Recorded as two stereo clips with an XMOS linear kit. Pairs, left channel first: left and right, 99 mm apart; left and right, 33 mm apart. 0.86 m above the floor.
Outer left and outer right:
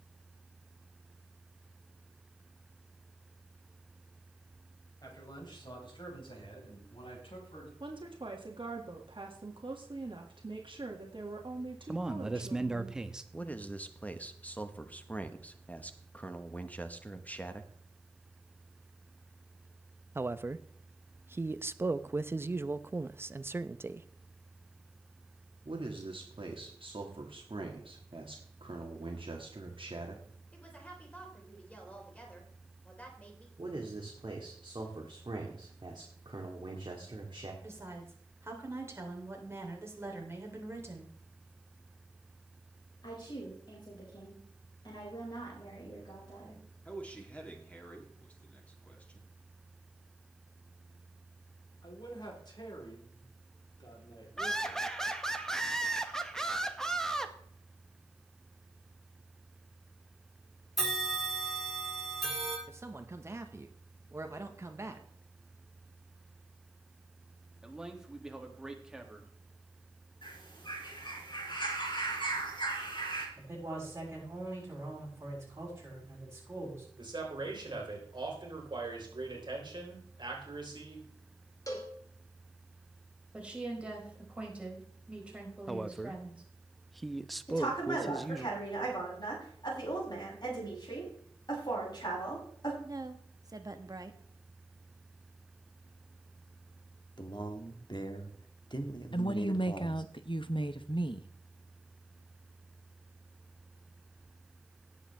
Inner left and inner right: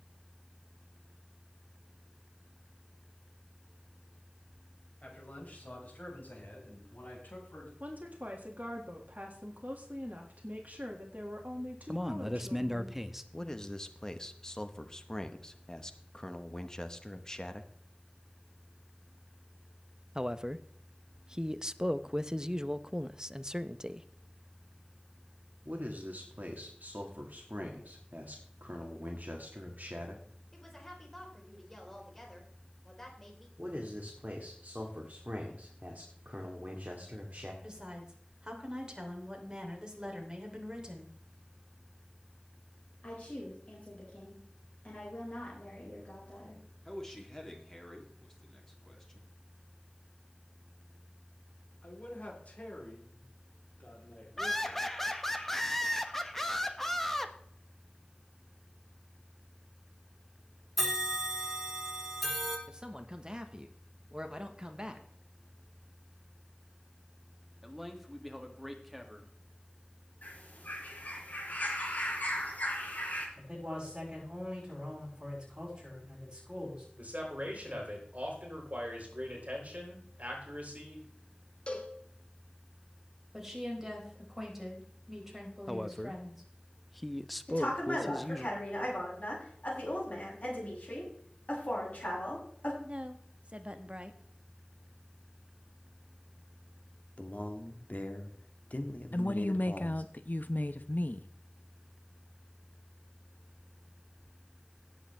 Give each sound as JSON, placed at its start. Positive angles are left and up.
{"t": 5.0, "sound": "a man speaking", "side_deg": 40, "distance_m": 3.5}
{"t": 7.8, "sound": "a woman speaking", "side_deg": -55, "distance_m": 1.8}
{"t": 11.9, "sound": "a man speaking", "side_deg": -10, "distance_m": 1.0}
{"t": 13.3, "sound": "a man speaking", "side_deg": 15, "distance_m": 1.0}
{"t": 20.1, "sound": "a man speaking", "side_deg": -25, "distance_m": 0.5}
{"t": 25.6, "sound": "a man speaking", "side_deg": -60, "distance_m": 1.7}
{"t": 30.5, "sound": "a woman speaking", "side_deg": 15, "distance_m": 3.5}
{"t": 33.6, "sound": "a man speaking", "side_deg": -50, "distance_m": 1.9}
{"t": 37.6, "sound": "a woman speaking", "side_deg": -25, "distance_m": 3.0}
{"t": 43.0, "sound": "a woman speaking", "side_deg": 50, "distance_m": 5.0}
{"t": 46.9, "sound": "a man speaking", "side_deg": 15, "distance_m": 2.5}
{"t": 51.8, "sound": "a man speaking", "side_deg": 45, "distance_m": 3.0}
{"t": 54.4, "sound": "laughter", "side_deg": 5, "distance_m": 1.2}
{"t": 60.8, "sound": "a bell", "side_deg": 0, "distance_m": 7.0}
{"t": 62.7, "sound": "a man speaking", "side_deg": -30, "distance_m": 1.1}
{"t": 67.6, "sound": "a man speaking", "side_deg": -5, "distance_m": 2.0}
{"t": 70.2, "sound": "a bird", "side_deg": 50, "distance_m": 4.0}
{"t": 73.4, "sound": "a man speaking", "side_deg": -30, "distance_m": 7.0}
{"t": 77.0, "sound": "a man speaking", "side_deg": -50, "distance_m": 4.0}
{"t": 81.7, "sound": "a cowbell", "side_deg": 35, "distance_m": 1.8}
{"t": 83.3, "sound": "a woman speaking", "side_deg": -10, "distance_m": 4.5}
{"t": 85.7, "sound": "a man speaking", "side_deg": 0, "distance_m": 0.7}
{"t": 87.5, "sound": "a woman speaking", "side_deg": 45, "distance_m": 7.0}
{"t": 92.8, "sound": "a woman speaking", "side_deg": -40, "distance_m": 1.2}
{"t": 97.2, "sound": "a man speaking", "side_deg": 50, "distance_m": 1.6}
{"t": 99.1, "sound": "a woman speaking", "side_deg": 60, "distance_m": 0.7}